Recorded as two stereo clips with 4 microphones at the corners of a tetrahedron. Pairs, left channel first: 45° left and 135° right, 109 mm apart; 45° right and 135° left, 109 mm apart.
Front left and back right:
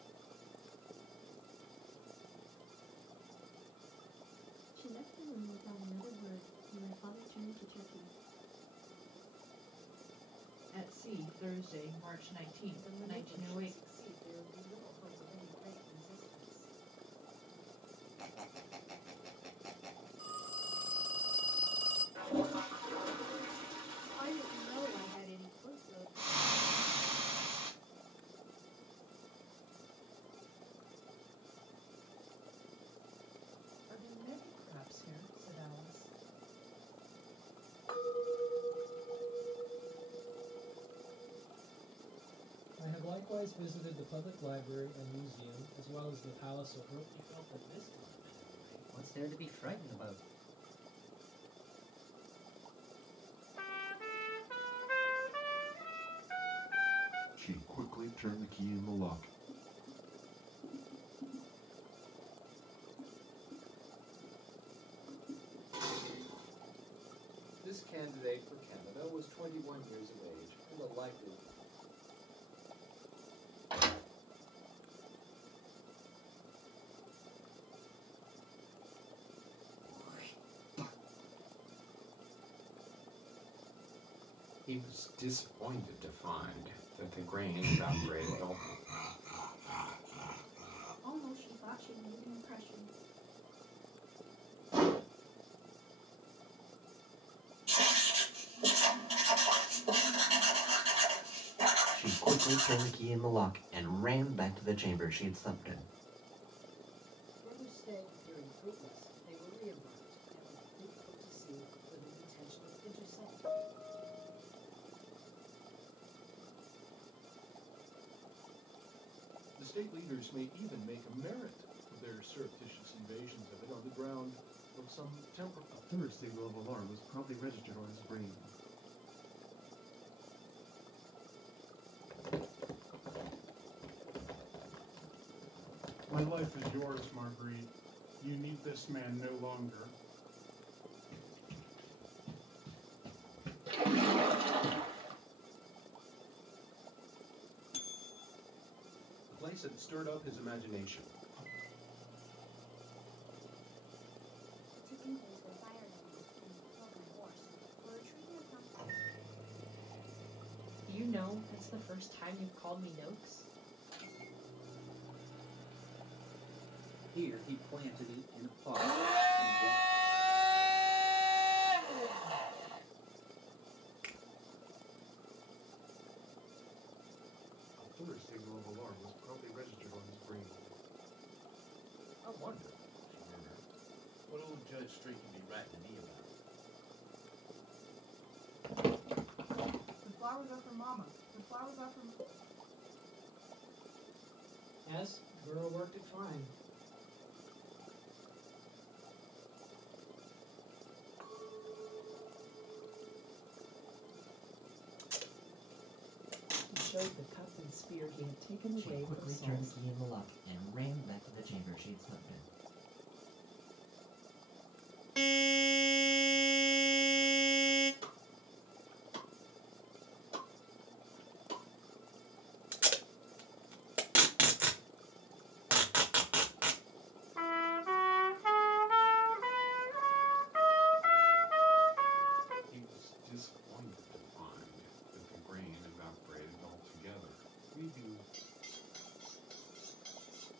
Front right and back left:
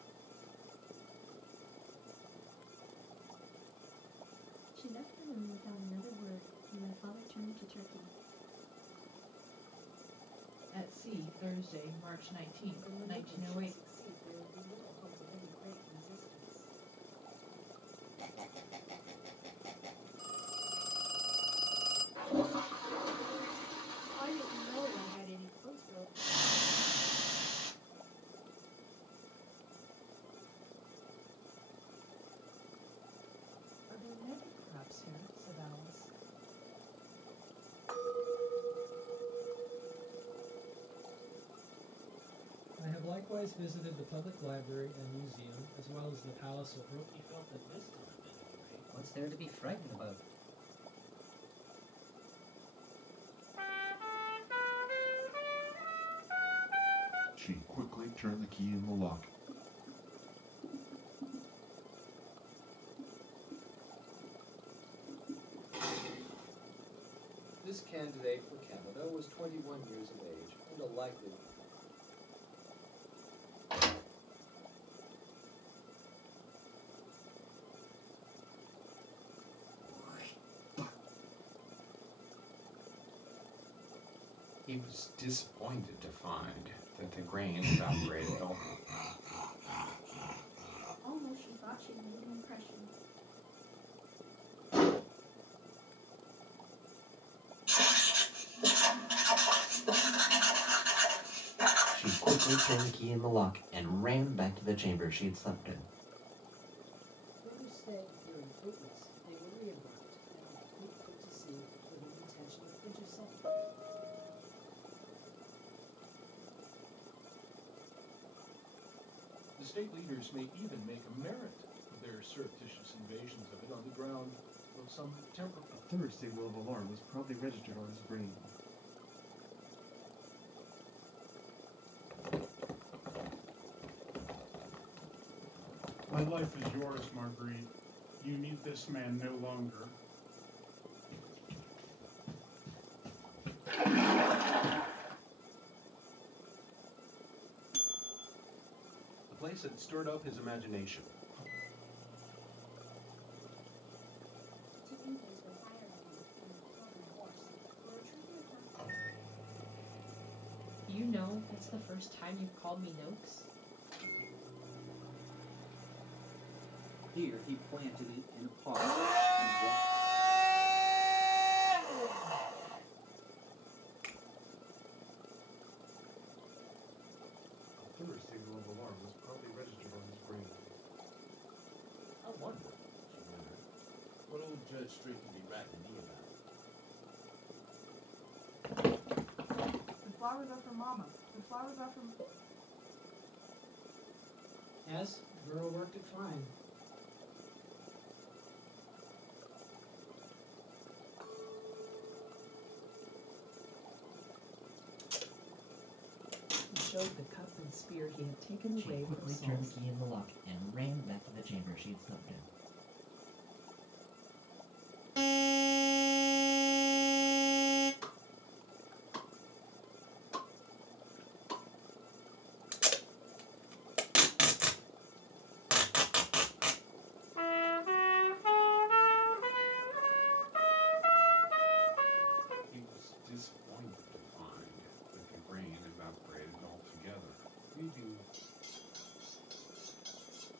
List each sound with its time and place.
4.8 s a woman speaking: 30° left, 1.2 m
10.7 s a woman speaking: 155° left, 1.0 m
12.7 s a woman speaking: 60° right, 1.2 m
18.2 s a squeak: 140° left, 0.7 m
20.2 s a phone ringing: 140° right, 0.7 m
22.1 s a toilet flushing: straight behind, 1.3 m
24.2 s a woman speaking: 165° right, 1.2 m
26.1 s frying: 160° left, 2.0 m
33.9 s a woman speaking: 170° right, 2.0 m
37.9 s a clink: 80° left, 0.9 m
42.8 s a man speaking: 75° left, 1.4 m
47.1 s a man speaking: 115° right, 1.9 m
48.9 s a man speaking: 5° left, 1.0 m
53.6 s a trumpet: 115° left, 1.0 m
57.4 s a man speaking: 35° left, 1.1 m
59.5 s boiling: 150° left, 1.0 m
65.7 s dishes clattering: 165° right, 0.6 m
67.6 s a man speaking: 125° right, 1.2 m
71.5 s a sliding door: 150° left, 1.4 m
73.7 s a thud: 175° left, 1.5 m
79.8 s throat clearing: 175° right, 1.2 m
84.7 s a man speaking: 115° right, 1.0 m
87.6 s laughter: 160° left, 2.5 m
91.0 s a woman speaking: 175° right, 1.8 m
94.7 s a whoosh: 120° right, 1.2 m
97.7 s writing: 145° right, 1.0 m
101.9 s a man speaking: 85° right, 1.4 m
107.4 s a man speaking: 30° right, 1.1 m
113.4 s a piano: 140° left, 1.7 m
119.6 s a man speaking: 95° right, 0.9 m
125.7 s a man speaking: 30° left, 0.9 m
132.1 s crumpling: 20° left, 0.6 m
136.1 s a man speaking: 145° right, 1.1 m
141.1 s running footsteps: 170° left, 1.3 m; by 143.6 s 80° right, 1.0 m
143.7 s a splash: 160° right, 0.7 m
147.7 s a bell: 70° left, 0.8 m
149.3 s a man speaking: 80° left, 1.1 m
151.3 s a microwave: 160° left, 1.7 m
154.8 s a woman speaking: 60° right, 1.1 m
158.7 s a microwave: 100° right, 0.7 m
160.9 s a woman speaking: 95° right, 1.6 m
163.9 s a microwave: 150° right, 1.6 m
167.1 s a man speaking: 175° right, 1.3 m
168.7 s a blender: 165° right, 1.4 m
174.0 s a finger snap: 170° left, 0.6 m
177.8 s a man speaking: 65° right, 1.0 m
182.2 s a man speaking: 145° left, 1.8 m
188.6 s crumpling: 150° right, 1.1 m
190.1 s a woman speaking: 160° right, 2.0 m
192.2 s a pop: 10° right, 1.0 m
194.8 s a man speaking: 145° right, 1.9 m
201.2 s a clink: 145° left, 1.2 m
205.0 s tape being pulled: 160° left, 0.7 m
206.7 s a woman speaking: 120° right, 1.5 m
208.8 s a man speaking: 80° left, 1.7 m
215.2 s a buzzer: 130° left, 0.8 m
218.0 s a pop: 125° right, 1.6 m
222.7 s tape being pulled: 175° right, 0.6 m
227.4 s a trumpet: 55° right, 0.8 m
232.7 s a man speaking: 170° left, 1.1 m
238.3 s cutlery clinking: 125° left, 1.1 m